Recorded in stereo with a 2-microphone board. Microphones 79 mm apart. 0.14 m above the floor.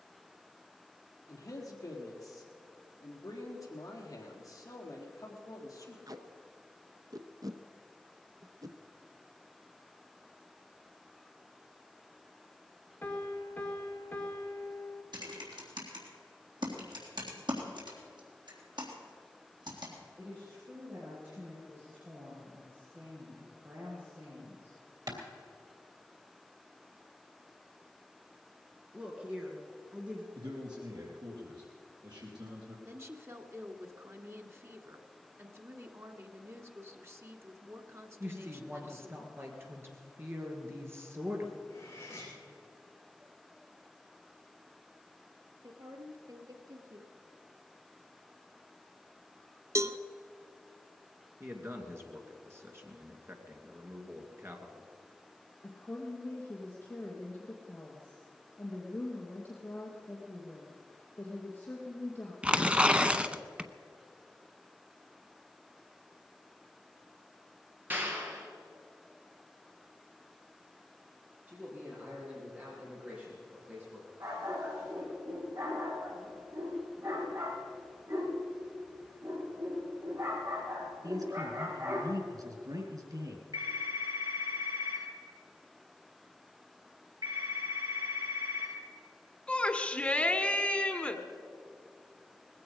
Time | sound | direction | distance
1.3 | a man speaking | 45° left (ahead or behind) | 4 m
6.1 | tape being pulled | 55° right (ahead or behind) | 0.9 m
13.0 | a piano | 25° left (ahead or behind) | 2 m
15.1 | typing on a keyboard | 80° right | 3.5 m
20.2 | a woman speaking | 25° right (ahead or behind) | 5.5 m
25.1 | a clap | 60° right (ahead or behind) | 3 m
28.9 | a woman speaking | 15° right (ahead or behind) | 2 m
30.3 | a man speaking | 65° right (ahead or behind) | 4 m
32.9 | a woman speaking | 35° right (ahead or behind) | 1.4 m
38.2 | a woman speaking | 30° right (ahead or behind) | 3 m
41.7 | cutlery clinking | 35° left (ahead or behind) | 5.5 m
45.6 | a woman speaking | 50° right (ahead or behind) | 3 m
49.8 | a cowbell | 35° right (ahead or behind) | 0.6 m
51.4 | a man speaking | 30° right (ahead or behind) | 2.5 m
55.6 | a woman speaking | 25° left (ahead or behind) | 2.5 m
62.4 | tearing paper | 15° right (ahead or behind) | 0.7 m
67.9 | a clap | 25° right (ahead or behind) | 2.5 m
71.5 | a man speaking | 20° right (ahead or behind) | 5.5 m
74.2 | a dog barking | 50° right (ahead or behind) | 6 m
81.0 | a man speaking | 55° right (ahead or behind) | 4 m
83.5 | a phone ringing | 75° right (ahead or behind) | 6 m
89.5 | a shout | 15° left (ahead or behind) | 1.2 m